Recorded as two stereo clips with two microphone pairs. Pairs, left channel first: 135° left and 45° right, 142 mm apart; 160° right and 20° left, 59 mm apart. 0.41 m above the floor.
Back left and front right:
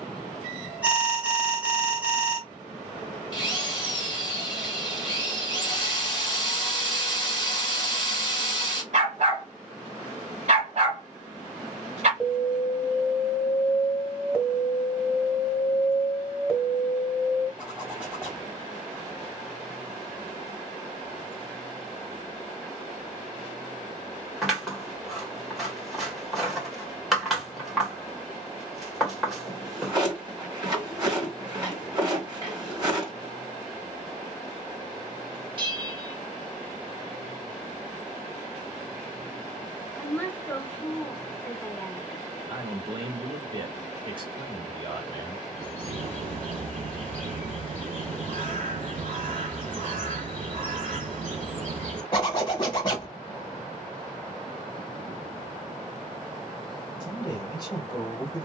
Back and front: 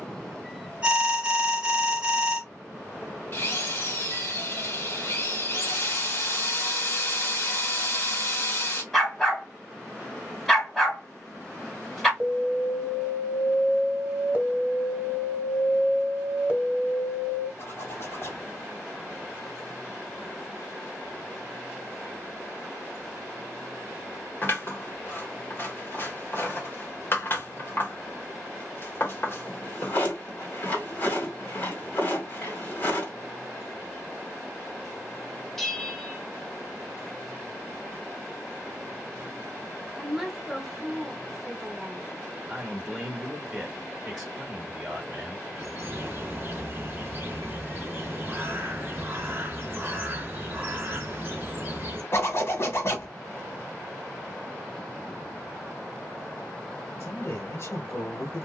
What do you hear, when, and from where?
0.8 s an alarm: 20° left, 1.7 m
3.3 s a drill: straight behind, 1.1 m
8.9 s a dog barking: 75° right, 1.3 m
12.2 s an alarm: 65° left, 1.0 m
17.6 s a zipper: 120° right, 1.7 m
24.4 s scissors: 135° right, 1.4 m
29.5 s a drawer: 105° right, 1.6 m
35.6 s a bell: 75° right, 0.7 m
40.0 s a woman speaking: 95° left, 0.8 m
42.5 s a man speaking: 55° right, 1.7 m
45.6 s a bird: 30° right, 0.7 m
52.1 s a zipper: straight behind, 1.2 m
57.0 s a man speaking: 170° right, 2.0 m